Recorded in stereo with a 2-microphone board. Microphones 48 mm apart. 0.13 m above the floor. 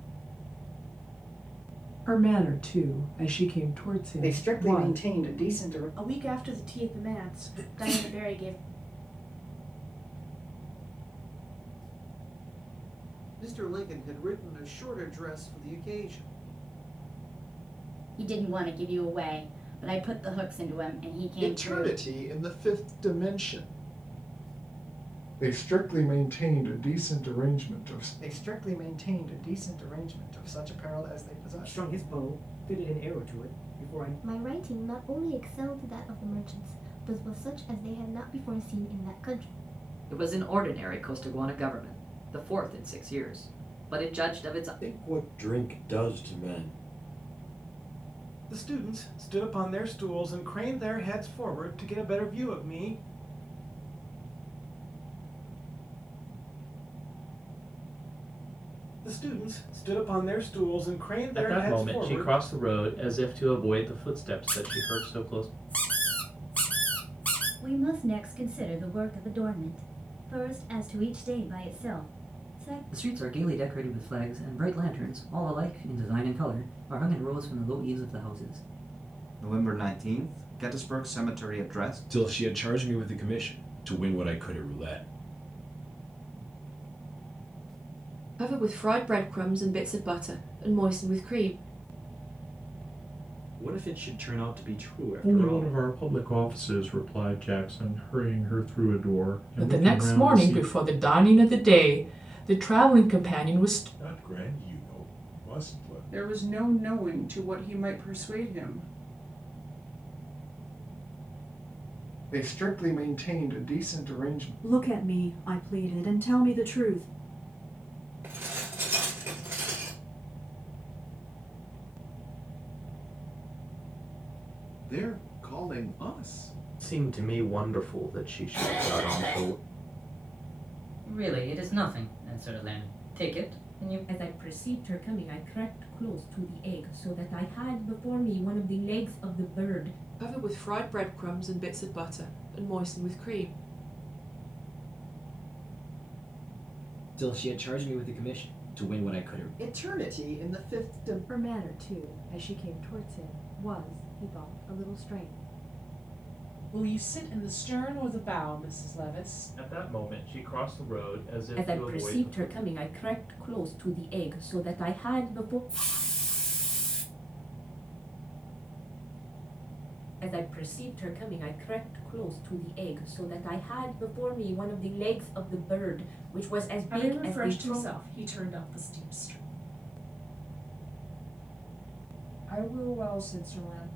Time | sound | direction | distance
2.1 | a woman speaking | 25° left (ahead or behind) | 1.1 m
4.2 | a man speaking | 55° left (ahead or behind) | 2.5 m
6.0 | a woman speaking | 15° right (ahead or behind) | 1.2 m
7.6 | a sneeze | 5° left (ahead or behind) | 1.3 m
13.4 | a man speaking | centre (ahead or behind) | 1.2 m
18.2 | a woman speaking | 25° right (ahead or behind) | 1.2 m
21.4 | a woman speaking | 10° left (ahead or behind) | 1.2 m
25.4 | a man speaking | 60° left (ahead or behind) | 3 m
28.2 | a man speaking | 10° left (ahead or behind) | 1.4 m
31.6 | a man speaking | 45° left (ahead or behind) | 2 m
34.2 | a woman speaking | 20° right (ahead or behind) | 1.0 m
40.1 | a man speaking | 25° right (ahead or behind) | 1.1 m
44.8 | a man speaking | 50° left (ahead or behind) | 2.5 m
48.5 | a man speaking | 15° left (ahead or behind) | 1.3 m
59.0 | a man speaking | 55° left (ahead or behind) | 3 m
61.4 | a man speaking | 20° left (ahead or behind) | 1.5 m
64.5 | a squeak | 35° left (ahead or behind) | 0.7 m
67.6 | a woman speaking | 25° right (ahead or behind) | 1.5 m
72.9 | a man speaking | 25° right (ahead or behind) | 1.9 m
79.4 | a man speaking | centre (ahead or behind) | 1.6 m
82.1 | a man speaking | 5° left (ahead or behind) | 1.6 m
88.4 | a woman speaking | 25° right (ahead or behind) | 1.1 m
93.6 | a man speaking | 40° right (ahead or behind) | 1.9 m
95.2 | a man speaking | 25° left (ahead or behind) | 1.6 m
99.6 | a woman speaking | 10° left (ahead or behind) | 1.5 m
104.0 | a man speaking | 55° left (ahead or behind) | 3 m
106.1 | a woman speaking | 50° right (ahead or behind) | 2 m
112.3 | a man speaking | 45° left (ahead or behind) | 2.5 m
114.6 | a woman speaking | 50° left (ahead or behind) | 2 m
118.2 | dishes clattering | 55° right (ahead or behind) | 1.4 m
124.9 | a man speaking | 45° left (ahead or behind) | 2.5 m
126.8 | a man speaking | 30° left (ahead or behind) | 1.3 m
128.5 | a cough | 55° left (ahead or behind) | 2.5 m
131.1 | a man speaking | 45° right (ahead or behind) | 1.9 m
134.1 | a woman speaking | 55° left (ahead or behind) | 3 m
140.2 | a woman speaking | 10° left (ahead or behind) | 1.1 m
147.2 | a man speaking | 35° left (ahead or behind) | 1.7 m
149.6 | a woman speaking | 50° right (ahead or behind) | 1.9 m
151.3 | a woman speaking | 15° left (ahead or behind) | 1.8 m
156.7 | a woman speaking | 55° left (ahead or behind) | 3 m
159.6 | a man speaking | 40° left (ahead or behind) | 1.9 m
161.6 | a woman speaking | 35° left (ahead or behind) | 1.3 m
165.7 | a hiss | 20° left (ahead or behind) | 0.9 m
170.2 | a woman speaking | 40° left (ahead or behind) | 2 m
176.9 | a woman speaking | 50° right (ahead or behind) | 2.5 m
182.5 | a woman speaking | 55° left (ahead or behind) | 3 m